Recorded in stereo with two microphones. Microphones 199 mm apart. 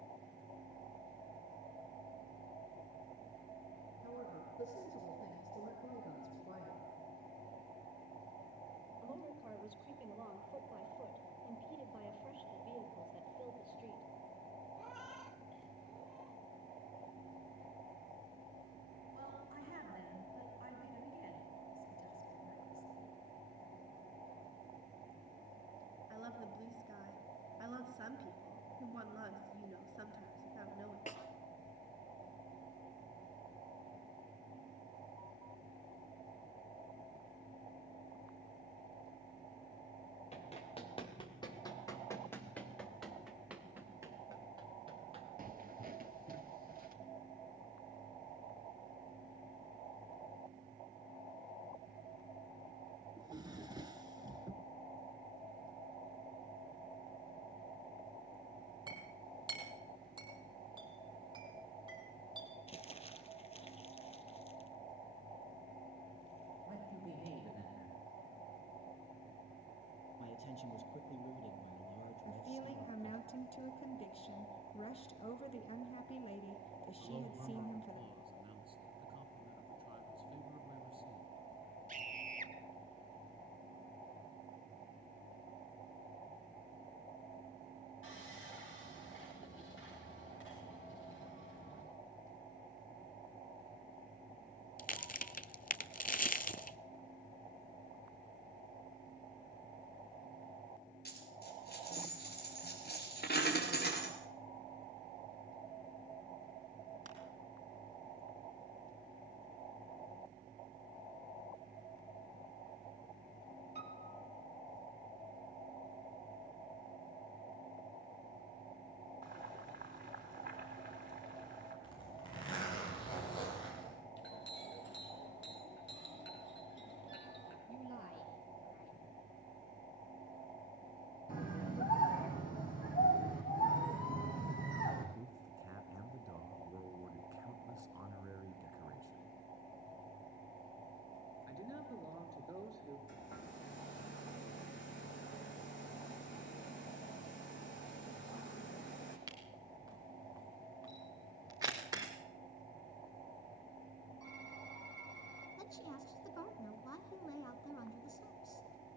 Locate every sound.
4.0 s a woman speaking: 70° left (ahead or behind), 4.5 m
9.0 s a woman speaking: 5° right (ahead or behind), 3 m
14.8 s a cat meowing: centre (ahead or behind), 1.2 m
19.1 s a woman speaking: 45° right (ahead or behind), 7 m
26.1 s a woman speaking: 20° right (ahead or behind), 2.5 m
31.1 s a snare drum: 35° left (ahead or behind), 1.8 m
40.3 s running footsteps: 35° left (ahead or behind), 4 m; by 45.3 s 30° right (ahead or behind), 3.5 m
45.4 s footsteps: 45° right (ahead or behind), 0.8 m
53.2 s a drawer: 20° right (ahead or behind), 1.2 m
58.9 s a clink: 20° right (ahead or behind), 3.5 m
62.7 s crumpling: 30° left (ahead or behind), 0.8 m
66.7 s a man speaking: 30° right (ahead or behind), 7 m
70.2 s a man speaking: 35° left (ahead or behind), 1.6 m
72.2 s a woman speaking: 30° left (ahead or behind), 1.9 m
77.0 s a man speaking: 25° right (ahead or behind), 1.7 m
81.9 s a scream: 40° right (ahead or behind), 1.3 m
88.0 s sawing: 85° left, 8 m
94.8 s a crack: 45° left (ahead or behind), 0.5 m
101.0 s a dropped coin: 55° left (ahead or behind), 5 m
107.0 s crushing: 40° right (ahead or behind), 4 m
113.8 s a piano: 55° left (ahead or behind), 1.7 m
119.2 s boiling: 45° right (ahead or behind), 5 m
121.8 s a zipper: 25° left (ahead or behind), 8.5 m
124.2 s a clink: 65° left (ahead or behind), 3 m
127.7 s a woman speaking: 45° left (ahead or behind), 3.5 m
131.3 s a scream: 50° left (ahead or behind), 5 m
135.2 s a man speaking: 15° right (ahead or behind), 1.7 m
141.5 s a man speaking: 20° right (ahead or behind), 2.5 m
143.1 s a hair dryer: 70° left (ahead or behind), 3 m
149.3 s a camera shutter: 20° right (ahead or behind), 3 m
154.2 s typing on a keyboard: 15° left (ahead or behind), 6 m
155.6 s a woman speaking: 20° left (ahead or behind), 1.5 m